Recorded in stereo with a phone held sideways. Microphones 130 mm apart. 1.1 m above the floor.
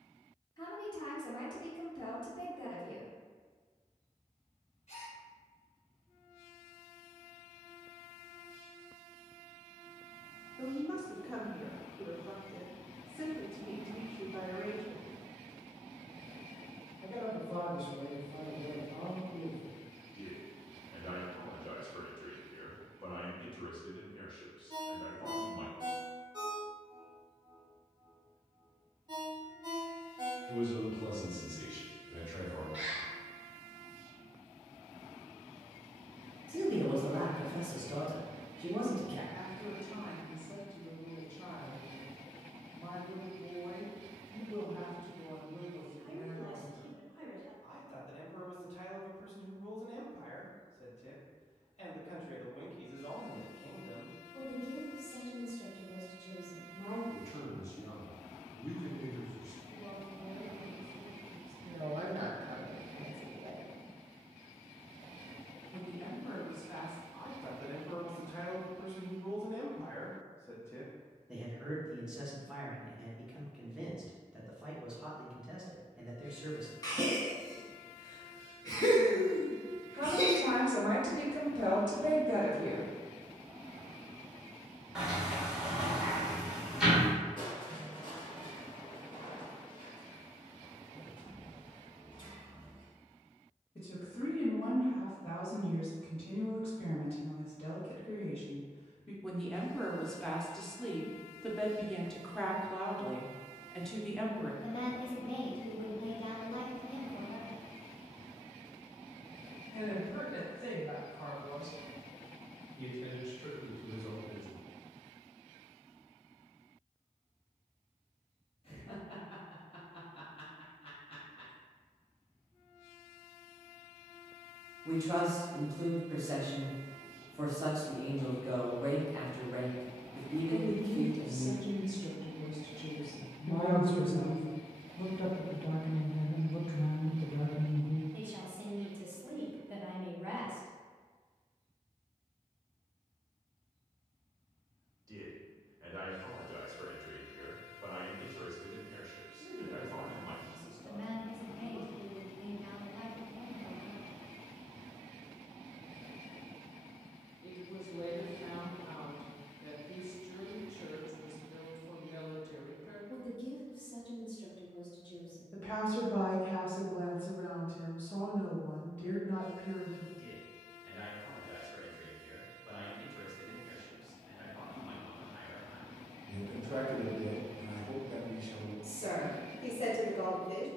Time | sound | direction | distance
0.6 | a woman speaking | 35° left (ahead or behind) | 1.0 m
4.9 | a gasp | 60° left (ahead or behind) | 0.7 m
10.6 | a woman speaking | 5° left (ahead or behind) | 0.6 m
17.0 | a man speaking | centre (ahead or behind) | 1.2 m
20.1 | a man speaking | 40° left (ahead or behind) | 0.8 m
24.7 | a ringtone | 35° right (ahead or behind) | 0.6 m
30.5 | a man speaking | 15° left (ahead or behind) | 1.4 m
32.7 | a bird | 10° right (ahead or behind) | 0.8 m
36.5 | a man speaking | 15° right (ahead or behind) | 0.9 m
39.3 | a woman speaking | 10° left (ahead or behind) | 0.7 m
46.0 | a woman speaking | 15° left (ahead or behind) | 1.4 m
47.6 | a man speaking | 60° left (ahead or behind) | 1.0 m
54.3 | a woman speaking | 25° left (ahead or behind) | 1.3 m
57.1 | a man speaking | 25° left (ahead or behind) | 0.6 m
59.7 | a woman speaking | 25° left (ahead or behind) | 1.5 m
61.6 | a woman speaking | 55° right (ahead or behind) | 0.5 m
65.7 | a woman speaking | 5° left (ahead or behind) | 1.3 m
67.1 | a man speaking | 20° left (ahead or behind) | 0.5 m
71.3 | a man speaking | 5° right (ahead or behind) | 0.7 m
76.8 | a gasp | 30° left (ahead or behind) | 0.6 m
79.9 | a woman speaking | 35° right (ahead or behind) | 1.0 m
85.0 | a sliding door | 5° right (ahead or behind) | 0.9 m
87.4 | crushing | 40° left (ahead or behind) | 0.9 m
93.8 | a woman speaking | 40° left (ahead or behind) | 1.2 m
99.2 | a woman speaking | 5° left (ahead or behind) | 0.5 m
104.6 | a woman speaking | 40° left (ahead or behind) | 0.5 m
109.7 | a woman speaking | 30° left (ahead or behind) | 1.3 m
112.8 | a man speaking | 25° left (ahead or behind) | 1.5 m
118.6 | laughter | 45° left (ahead or behind) | 1.2 m
124.8 | a man speaking | 25° right (ahead or behind) | 0.7 m
130.5 | a woman speaking | 35° left (ahead or behind) | 0.5 m
133.5 | a woman speaking | 45° left (ahead or behind) | 0.5 m
138.1 | a woman speaking | 15° right (ahead or behind) | 0.7 m
145.1 | a man speaking | 25° right (ahead or behind) | 1.0 m
149.3 | a man speaking | 30° right (ahead or behind) | 0.6 m
150.8 | a woman speaking | 5° right (ahead or behind) | 0.6 m
157.4 | a woman speaking | 20° left (ahead or behind) | 0.7 m
163.1 | a woman speaking | 35° left (ahead or behind) | 0.8 m
165.5 | a woman speaking | 15° left (ahead or behind) | 0.8 m
170.2 | a man speaking | centre (ahead or behind) | 1.0 m
176.3 | a man speaking | 35° right (ahead or behind) | 0.7 m
178.8 | a woman speaking | 50° left (ahead or behind) | 0.8 m